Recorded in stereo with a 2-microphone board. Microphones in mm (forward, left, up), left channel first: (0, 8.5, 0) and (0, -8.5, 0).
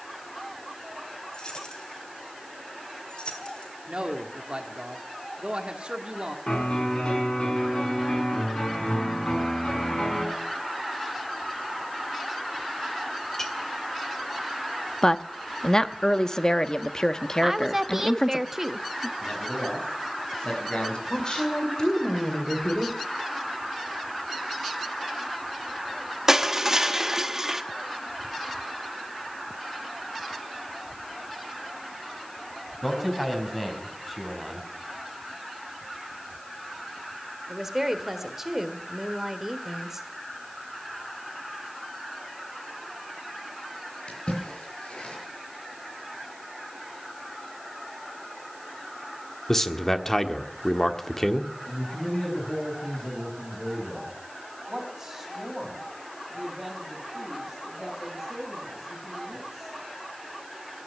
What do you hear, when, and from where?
1.3 s keys jangling: 50° left (ahead or behind), 2.5 m; by 3.7 s 80° left, 3 m
3.9 s a man speaking: 60° right (ahead or behind), 1.5 m
6.5 s a piano: 60° left (ahead or behind), 6.5 m
13.3 s a clink: 25° left (ahead or behind), 2.5 m
15.0 s a woman speaking: 40° left (ahead or behind), 0.7 m
17.4 s a woman speaking: 15° right (ahead or behind), 0.8 m
19.2 s a man speaking: 70° left (ahead or behind), 4.5 m
21.1 s a woman speaking: 45° left (ahead or behind), 2.5 m
26.3 s crushing: 20° right (ahead or behind), 1.1 m
32.8 s a man speaking: 5° left (ahead or behind), 4.5 m
37.5 s a woman speaking: 15° right (ahead or behind), 1.8 m
44.1 s a splash: 75° left (ahead or behind), 5.5 m
49.5 s a man speaking: 20° left (ahead or behind), 1.3 m
51.7 s a man speaking: 30° left (ahead or behind), 9 m
54.7 s a man speaking: 25° right (ahead or behind), 5 m
56.3 s a woman speaking: 5° right (ahead or behind), 9 m